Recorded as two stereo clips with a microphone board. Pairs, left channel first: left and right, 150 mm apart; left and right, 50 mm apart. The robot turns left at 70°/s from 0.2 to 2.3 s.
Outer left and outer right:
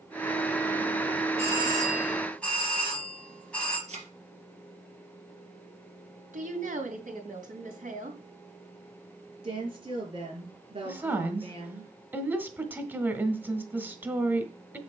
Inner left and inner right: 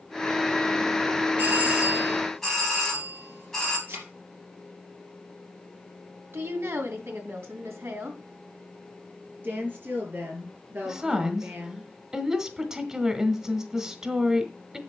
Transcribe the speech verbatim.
Do you know anything of Milton, Miss Hale? Stand still, then, thou cold Besides, man. in this particular instance the story, it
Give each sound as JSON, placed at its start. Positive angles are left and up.
{"t": 1.4, "sound": "a doorbell", "azimuth_deg": -125, "distance_m": 4.5}
{"t": 3.9, "sound": "a thud", "side_deg": -50, "distance_m": 3.5}
{"t": 6.3, "sound": "a woman speaking", "side_deg": -70, "distance_m": 2.5}
{"t": 9.4, "sound": "a woman speaking", "side_deg": -40, "distance_m": 5.0}
{"t": 10.8, "sound": "a woman speaking", "side_deg": -15, "distance_m": 1.9}